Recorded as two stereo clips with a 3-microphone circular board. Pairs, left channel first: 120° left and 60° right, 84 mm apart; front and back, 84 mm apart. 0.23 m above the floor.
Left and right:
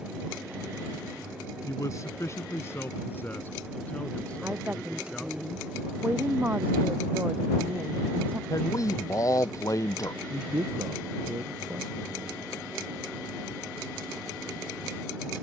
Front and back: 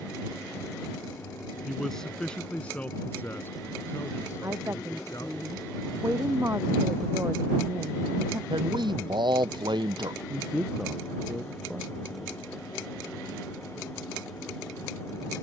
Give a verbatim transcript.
He was sufficiently self-possessed to tell himself I beckoned to him, waiting modestly at the door to come in. Can we ball play dirt? He did so.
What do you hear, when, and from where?
1.6 s a man speaking: 90° left; by 5.4 s 35° left
4.4 s a woman speaking: 125° right
8.5 s a man speaking: 165° left
10.3 s a man speaking: 100° right